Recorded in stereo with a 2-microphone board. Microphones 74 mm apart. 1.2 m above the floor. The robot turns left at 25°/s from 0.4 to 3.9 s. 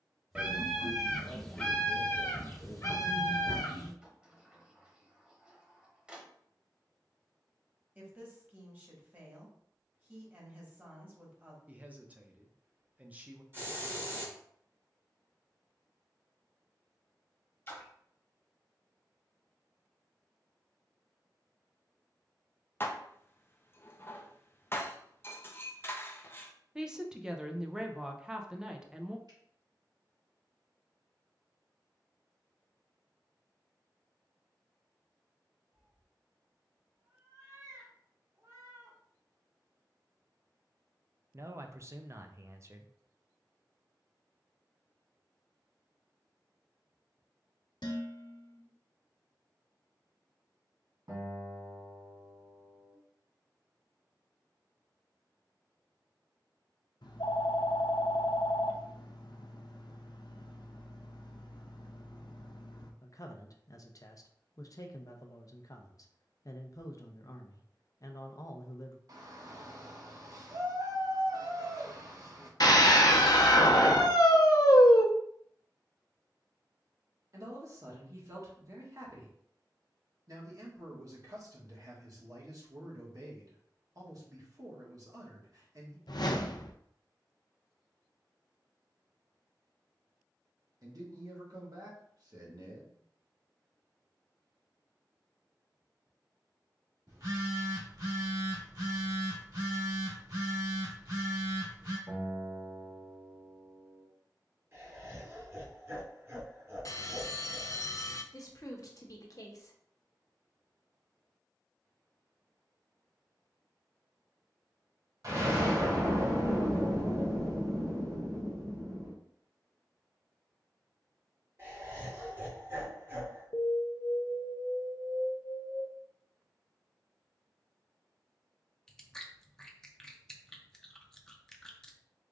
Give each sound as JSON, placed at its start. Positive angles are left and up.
{"t": 0.3, "sound": "a scream", "azimuth_deg": -160, "distance_m": 1.2}
{"t": 4.0, "sound": "a sliding door", "side_deg": -10, "distance_m": 1.0}
{"t": 8.0, "sound": "a woman speaking", "side_deg": -25, "distance_m": 1.5}
{"t": 11.7, "sound": "a man speaking", "side_deg": -20, "distance_m": 0.7}
{"t": 13.5, "sound": "a hiss", "side_deg": -30, "distance_m": 1.8}
{"t": 17.7, "sound": "a splash", "side_deg": 30, "distance_m": 1.1}
{"t": 22.8, "sound": "dishes clattering", "side_deg": 30, "distance_m": 0.5}
{"t": 26.8, "sound": "a woman speaking", "side_deg": -10, "distance_m": 0.6}
{"t": 29.3, "sound": "a finger snap", "side_deg": -65, "distance_m": 1.6}
{"t": 35.7, "sound": "a cat meowing", "side_deg": -50, "distance_m": 2.5}
{"t": 41.3, "sound": "a man speaking", "side_deg": -40, "distance_m": 0.5}
{"t": 47.8, "sound": "dishes clattering", "side_deg": 75, "distance_m": 1.2}
{"t": 51.1, "sound": "a guitar", "side_deg": -60, "distance_m": 2.0}
{"t": 57.0, "sound": "a phone ringing", "side_deg": 75, "distance_m": 0.6}
{"t": 63.0, "sound": "a man speaking", "side_deg": 50, "distance_m": 0.6}
{"t": 69.1, "sound": "a shout", "side_deg": -55, "distance_m": 1.2}
{"t": 72.6, "sound": "a scream", "side_deg": 60, "distance_m": 0.9}
{"t": 77.3, "sound": "a man speaking", "side_deg": -45, "distance_m": 1.5}
{"t": 80.3, "sound": "a man speaking", "side_deg": -50, "distance_m": 1.6}
{"t": 86.1, "sound": "a whoosh", "side_deg": 70, "distance_m": 0.5}
{"t": 90.8, "sound": "a man speaking", "side_deg": -55, "distance_m": 1.4}
{"t": 97.1, "sound": "a phone buzzing", "side_deg": -55, "distance_m": 1.9}
{"t": 102.1, "sound": "a guitar", "side_deg": -75, "distance_m": 2.0}
{"t": 104.7, "sound": "laughter", "side_deg": -40, "distance_m": 2.5}
{"t": 106.8, "sound": "a bell", "side_deg": 45, "distance_m": 0.6}
{"t": 108.3, "sound": "a woman speaking", "side_deg": 50, "distance_m": 1.0}
{"t": 115.2, "sound": "an explosion", "side_deg": -50, "distance_m": 1.7}
{"t": 121.6, "sound": "laughter", "side_deg": -35, "distance_m": 1.6}
{"t": 123.5, "sound": "an alarm", "side_deg": 60, "distance_m": 0.7}
{"t": 128.9, "sound": "chewing", "side_deg": 5, "distance_m": 0.6}